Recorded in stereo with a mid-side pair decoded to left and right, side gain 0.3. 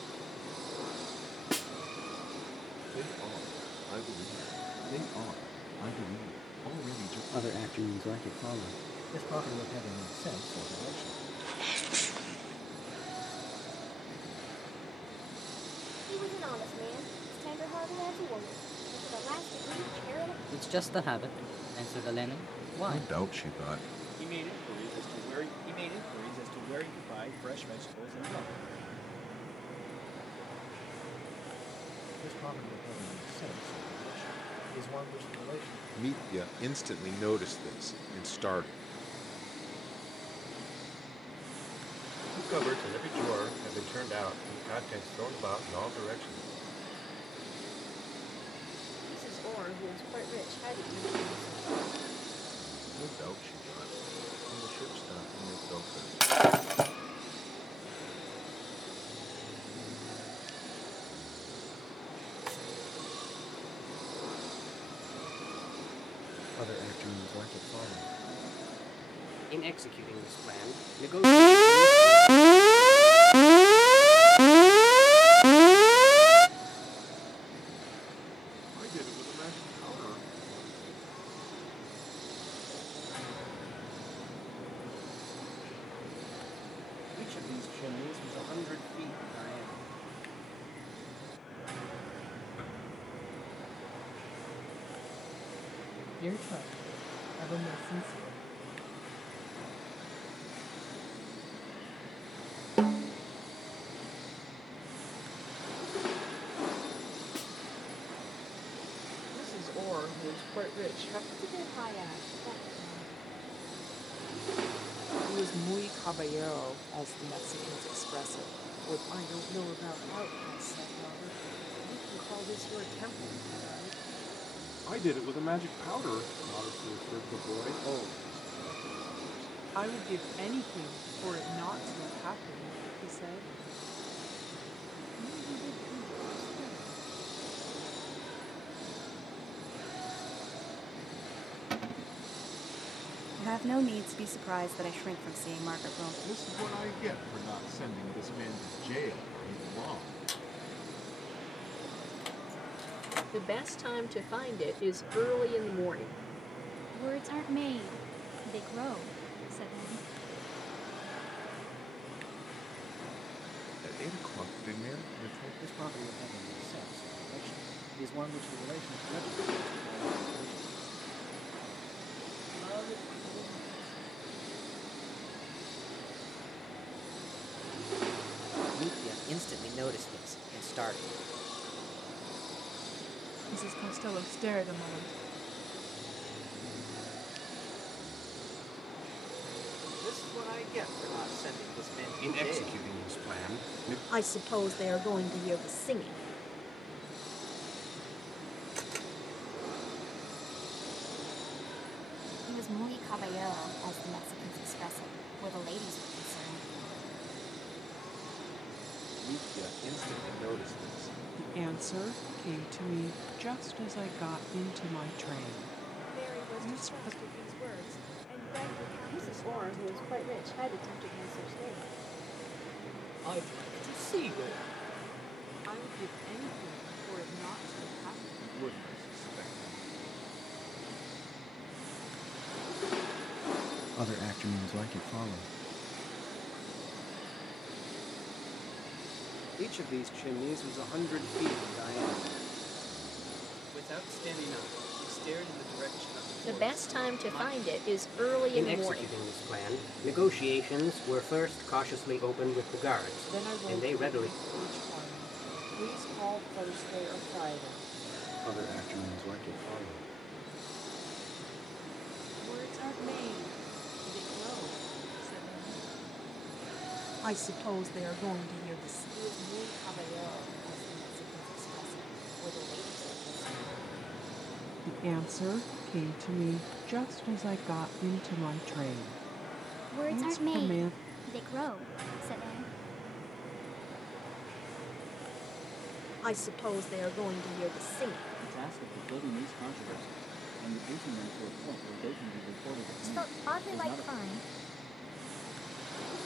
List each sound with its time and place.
1.5 s a snare drum: straight ahead, 0.5 m
2.9 s a man speaking: 50° right, 1.1 m
4.9 s a man speaking: 55° left, 1.1 m
7.3 s a man speaking: 50° left, 0.6 m
9.1 s a man speaking: 45° left, 0.8 m
11.4 s a sneeze: 40° right, 0.6 m
16.1 s a woman speaking: 65° right, 1.4 m
20.5 s a man speaking: 10° right, 0.5 m
22.9 s a man speaking: 5° right, 0.8 m
24.2 s a man speaking: 65° right, 1.1 m
25.7 s a man speaking: 70° right, 0.6 m
32.2 s a man speaking: 60° left, 1.0 m
36.0 s a man speaking: 5° left, 0.6 m
42.4 s a man speaking: 55° right, 1.4 m
49.1 s a woman speaking: 65° left, 0.9 m
53.0 s a man speaking: 30° right, 0.8 m
56.2 s breaking glass: 5° right, 0.8 m
62.5 s a drawer: 50° right, 1.6 m
66.6 s a man speaking: 65° left, 0.9 m
69.5 s a man speaking: 65° left, 0.7 m
71.2 s an alarm: straight ahead, 0.5 m
78.8 s a man speaking: 45° right, 1.6 m
87.2 s a man speaking: 65° right, 1.7 m
92.6 s an explosion: 45° left, 0.9 m
96.2 s a woman speaking: 30° left, 0.8 m
102.8 s a snare drum: 20° right, 0.7 m
107.3 s a snare drum: 45° left, 0.5 m
109.3 s a woman speaking: 55° right, 1.4 m
111.3 s a woman speaking: 50° right, 1.0 m
115.3 s a woman speaking: 15° left, 0.6 m
119.1 s a woman speaking: 60° left, 0.7 m
124.9 s a man speaking: 45° left, 0.6 m
127.8 s a man speaking: 65° right, 0.9 m
129.8 s a woman speaking: 40° right, 0.7 m
135.2 s a woman speaking: 50° right, 1.7 m
141.7 s a cupboard door: 65° right, 0.6 m
143.4 s a woman speaking: 45° right, 0.6 m
146.2 s a man speaking: 60° left, 1.2 m
150.3 s a squeak: 65° left, 1.2 m
153.3 s a woman speaking: 5° left, 0.7 m
156.9 s a woman speaking: 70° right, 0.6 m
163.8 s a man speaking: 25° left, 0.7 m
165.6 s a man speaking: 50° right, 0.7 m
172.5 s a woman speaking: 65° right, 1.1 m
178.7 s a man speaking: 25° right, 0.7 m
183.5 s a woman speaking: 60° right, 0.6 m
190.0 s a man speaking: 60° right, 1.3 m
192.2 s a man speaking: 50° right, 1.5 m
194.1 s a woman speaking: 40° left, 0.7 m
198.8 s a camera shutter: 65° right, 1.6 m
202.5 s a woman speaking: 50° right, 1.7 m
209.2 s a man speaking: 70° right, 1.4 m
211.4 s a woman speaking: 15° right, 0.5 m
216.1 s a woman speaking: 40° left, 0.7 m
219.1 s a woman speaking: 30° right, 0.8 m
223.2 s a man speaking: 55° right, 1.2 m
225.7 s a woman speaking: 25° right, 0.7 m
228.4 s a man speaking: 55° right, 0.5 m
234.0 s a man speaking: 40° left, 0.9 m
239.6 s a man speaking: 60° left, 0.7 m
243.7 s a man speaking: 55° right, 1.4 m
246.5 s a woman speaking: 10° right, 0.8 m
248.5 s a man speaking: 70° left, 0.8 m
253.3 s a woman speaking: 65° right, 1.5 m
258.4 s a man speaking: 65° right, 1.4 m
262.4 s a woman speaking: 60° right, 1.3 m
267.2 s a woman speaking: 10° right, 0.9 m
269.1 s a woman speaking: 55° right, 1.2 m
274.9 s a woman speaking: 40° right, 0.5 m
279.9 s a woman speaking: 30° right, 0.5 m
286.2 s a woman speaking: 30° left, 0.7 m
288.4 s a man speaking: 70° right, 0.7 m
293.0 s a woman speaking: 40° left, 0.9 m